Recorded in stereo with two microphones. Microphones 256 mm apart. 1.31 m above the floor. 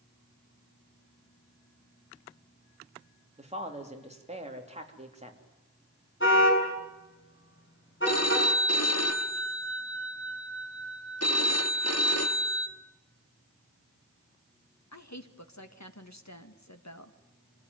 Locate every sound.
3.4 s a woman speaking: 25° right (ahead or behind), 3 m
6.2 s a car horn: 45° left (ahead or behind), 7 m
8.1 s a phone ringing: 65° left (ahead or behind), 1.4 m
14.9 s a woman speaking: 75° left (ahead or behind), 1.7 m